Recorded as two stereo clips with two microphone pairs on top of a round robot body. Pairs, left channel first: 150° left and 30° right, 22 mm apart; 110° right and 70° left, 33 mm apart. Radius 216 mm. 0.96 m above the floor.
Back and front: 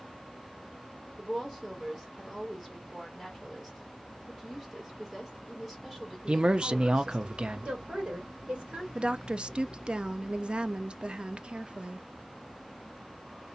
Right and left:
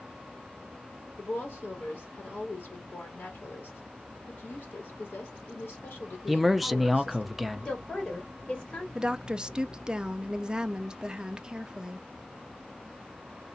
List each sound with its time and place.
1.2 s a woman speaking: 95° right, 1.0 m
6.3 s a man speaking: 20° right, 0.6 m
7.7 s a woman speaking: 55° right, 1.7 m
8.9 s a woman speaking: 5° left, 0.5 m